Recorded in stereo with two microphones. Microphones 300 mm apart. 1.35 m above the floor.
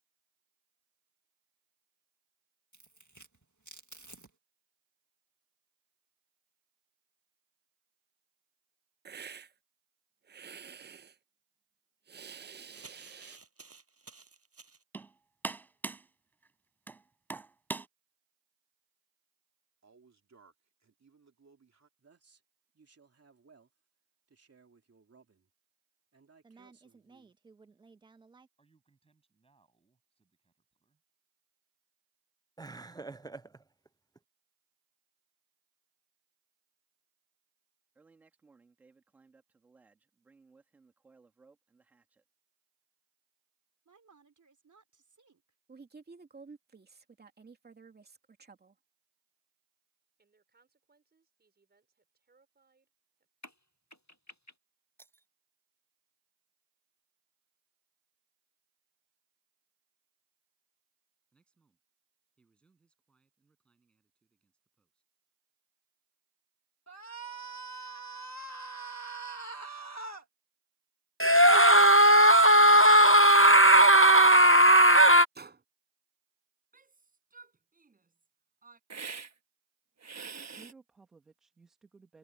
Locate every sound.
2.7 s tearing paper: 75° left (ahead or behind)
9.1 s a hiss: 35° right (ahead or behind)
12.7 s crumpling: 50° right (ahead or behind)
14.9 s hammering: 5° left (ahead or behind)
19.8 s a man speaking: 65° right (ahead or behind)
22.0 s a man speaking: 55° right (ahead or behind)
26.4 s a woman speaking: 15° right (ahead or behind)
28.6 s a man speaking: 20° left (ahead or behind)
32.6 s laughter: 15° left (ahead or behind)
38.0 s a man speaking: 5° right (ahead or behind)
43.9 s a woman speaking: 75° right (ahead or behind)
45.7 s a woman speaking: 35° right (ahead or behind)
50.2 s a woman speaking: 35° right (ahead or behind)
53.4 s a crack: 65° left (ahead or behind)
55.0 s breaking glass: 10° left (ahead or behind)
61.3 s a man speaking: 5° left (ahead or behind)
66.9 s a shout: 65° left (ahead or behind)
71.2 s a scream: 45° left (ahead or behind)
75.3 s a gunshot: 35° right (ahead or behind)
76.7 s a shout: 30° right (ahead or behind)
78.9 s a hiss: 60° right (ahead or behind)
80.6 s a woman speaking: centre (ahead or behind)